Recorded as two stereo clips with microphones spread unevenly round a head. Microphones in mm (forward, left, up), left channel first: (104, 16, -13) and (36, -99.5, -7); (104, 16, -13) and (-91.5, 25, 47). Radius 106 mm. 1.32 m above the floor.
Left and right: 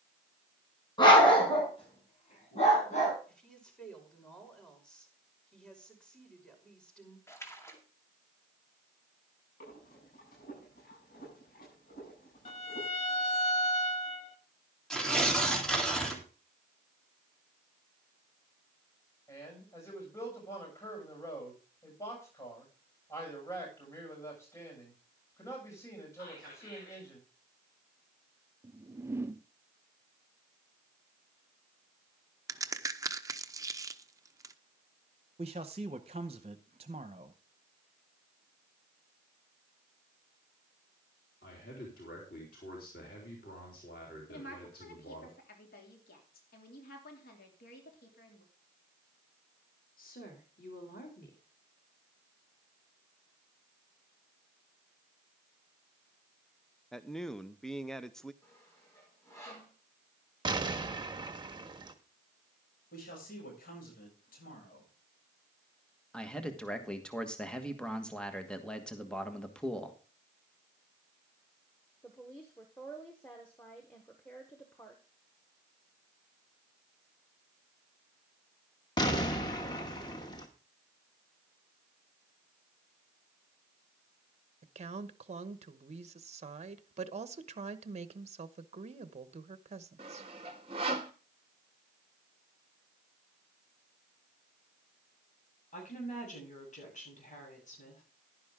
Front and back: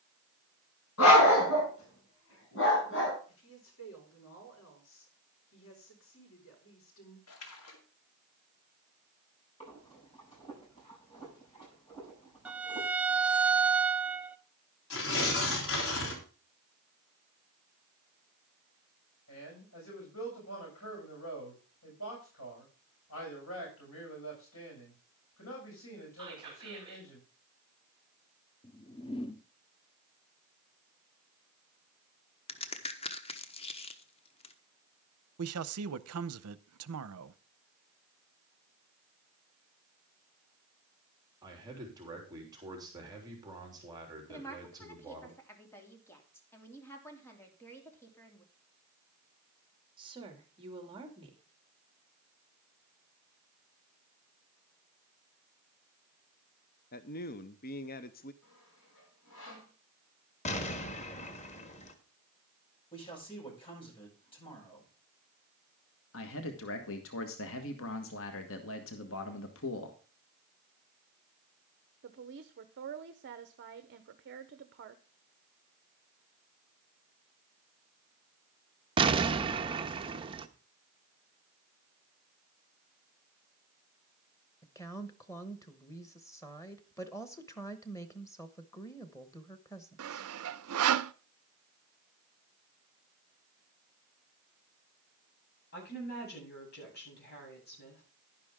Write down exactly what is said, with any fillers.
If he has failed in all else, he has succeeded at least in... And, as it was built upon a curve of the road, a boxcar, either wrecked or merely left standing, could not be seen until the pursuing engine... We shall see what comes of it tomorrow. I headed directly towards the heavy bronze ladder that led to the bottom. Paper for everybody you get, and when you have one hundred, bury the paper and... Sir, you alarm me. At noon, being at its least... We shall see what comes of it tomorrow. I headed directly towards the heavy bronze ladder that led to the bottom of the pool. The police were thoroughly satisfied and prepared to depart. The Count clung to Louise's side, but also tried to make himself agreeable to her presence. I can imagine your objection to Harriet Smith.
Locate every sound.
1.0 s a dog barking: 5° left, 6 m; by 3.2 s 30° left, 5.5 m
3.3 s a woman speaking: 25° right, 5.5 m
7.3 s a splash: 10° right, 2.5 m
9.6 s breathing: 60° left, 8 m
12.4 s a violin: 105° left, 0.6 m
14.9 s tearing paper: 25° right, 3.5 m
19.3 s a man speaking: 5° right, 7.5 m
26.2 s whispering: 110° left, 2.5 m
28.6 s a whoosh: 50° right, 0.8 m
32.5 s a crack: 55° right, 1.0 m
35.4 s a man speaking: 175° left, 0.7 m
41.4 s a man speaking: 105° left, 3 m
44.3 s a woman speaking: 75° left, 2.5 m
50.0 s a woman speaking: 110° left, 2.5 m
56.9 s a man speaking: 25° right, 0.7 m
58.4 s sawing: 10° right, 5 m
60.5 s an explosion: 65° right, 1.5 m
62.9 s a man speaking: 60° left, 7 m
66.1 s a man speaking: 25° right, 1.5 m
72.0 s a woman speaking: 140° left, 0.9 m
79.0 s an explosion: 125° left, 0.9 m
84.6 s a woman speaking: 80° right, 1.0 m
90.0 s sawing: 175° left, 0.5 m
95.7 s a woman speaking: 35° left, 9 m